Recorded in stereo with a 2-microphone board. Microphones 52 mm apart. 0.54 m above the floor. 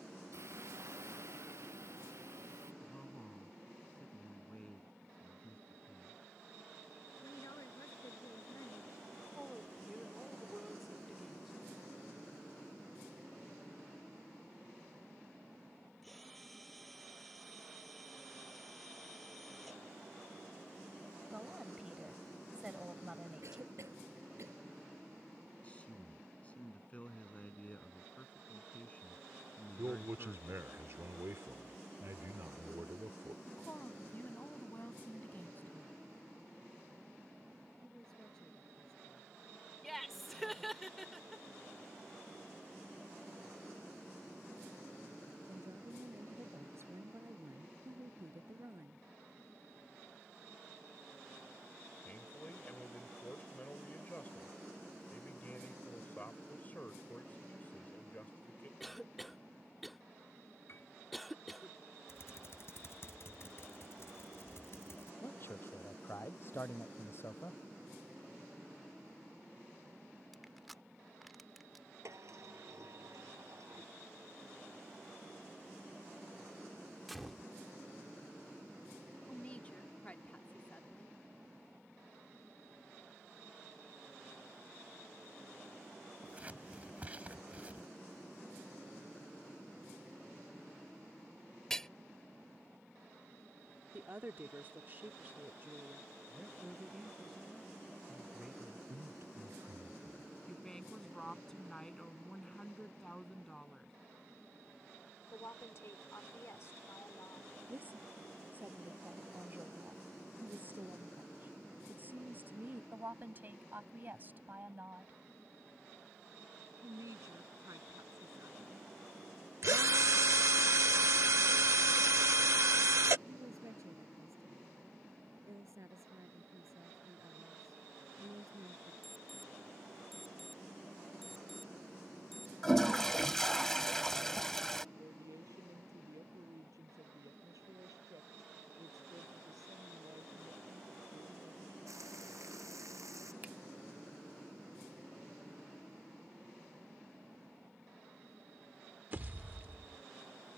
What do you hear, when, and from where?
0.3 s a hiss: 55° right (ahead or behind)
2.8 s a man speaking: 20° left (ahead or behind)
7.2 s a woman speaking: 85° left
9.1 s a woman speaking: centre (ahead or behind)
16.0 s a drill: centre (ahead or behind)
21.3 s a woman speaking: 15° right (ahead or behind)
23.4 s a cough: 60° right (ahead or behind)
25.6 s a man speaking: 25° left (ahead or behind)
29.8 s a man speaking: 55° right (ahead or behind)
33.5 s a woman speaking: 35° left (ahead or behind)
37.8 s a woman speaking: 10° left (ahead or behind)
39.8 s laughter: 5° left (ahead or behind)
45.5 s a woman speaking: 55° right (ahead or behind)
52.0 s a man speaking: 30° left (ahead or behind)
58.8 s a cough: centre (ahead or behind)
60.7 s a piano: 50° left (ahead or behind)
62.1 s typing on a keyboard: 55° left (ahead or behind)
65.2 s a man speaking: 45° left (ahead or behind)
70.3 s crushing: centre (ahead or behind)
72.0 s a sliding door: 65° right (ahead or behind)
77.1 s a gunshot: centre (ahead or behind)
79.3 s a woman speaking: 25° left (ahead or behind)
86.2 s scissors: 30° right (ahead or behind)
91.7 s hammering: 10° left (ahead or behind)
93.9 s a woman speaking: 35° right (ahead or behind)
96.3 s a man speaking: 5° right (ahead or behind)
98.9 s a man speaking: 65° right (ahead or behind)
100.5 s a woman speaking: 10° left (ahead or behind)
105.3 s a woman speaking: 55° left (ahead or behind)
107.7 s a woman speaking: 35° right (ahead or behind)
112.9 s a woman speaking: 40° right (ahead or behind)
116.8 s a woman speaking: 80° right
119.6 s a drill: 65° right (ahead or behind)
123.3 s a woman speaking: 70° right (ahead or behind)
129.0 s an alarm: 5° left (ahead or behind)
132.6 s a toilet flushing: 10° left (ahead or behind)
134.9 s a woman speaking: 80° right
141.9 s frying: 75° right (ahead or behind)
143.4 s a finger snap: 30° right (ahead or behind)
149.1 s a pop: 35° right (ahead or behind)